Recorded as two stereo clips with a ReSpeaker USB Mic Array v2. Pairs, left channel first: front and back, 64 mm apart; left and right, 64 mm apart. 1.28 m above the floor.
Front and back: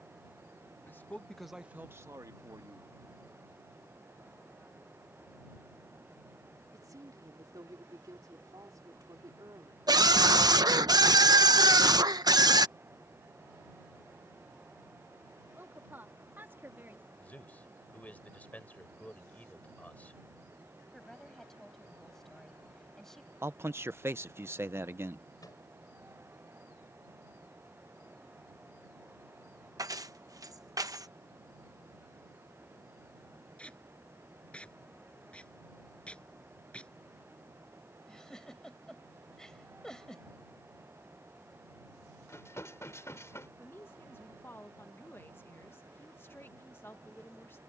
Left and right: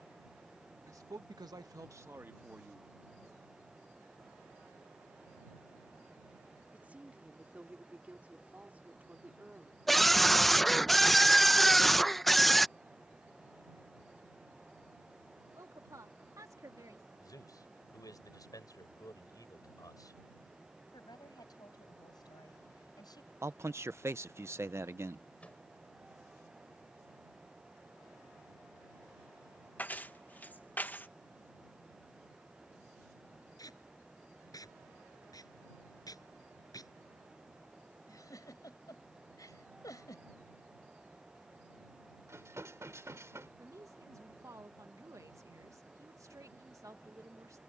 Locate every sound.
0.9 s a man speaking: 55° right; by 2.9 s 165° right
6.7 s a woman speaking: 155° right
9.9 s a scream: straight behind
15.6 s a woman speaking: 125° right
17.2 s a man speaking: 65° left
20.9 s a woman speaking: 85° left
23.4 s a man speaking: 135° right
25.4 s a microwave: 20° left
29.8 s keys jangling: 155° left
33.6 s tape being pulled: 70° left
38.1 s a giggle: 80° left
42.3 s dishes clattering: 45° right
43.6 s a woman speaking: 55° right